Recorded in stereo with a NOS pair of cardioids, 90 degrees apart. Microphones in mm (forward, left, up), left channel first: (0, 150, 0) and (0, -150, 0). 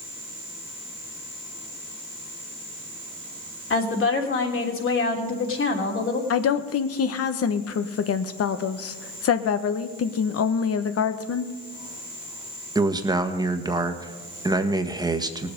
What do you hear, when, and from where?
3.7 s a woman speaking: 45° left, 3 m
6.3 s a woman speaking: 55° left, 1.2 m
12.8 s a man speaking: 15° right, 1.5 m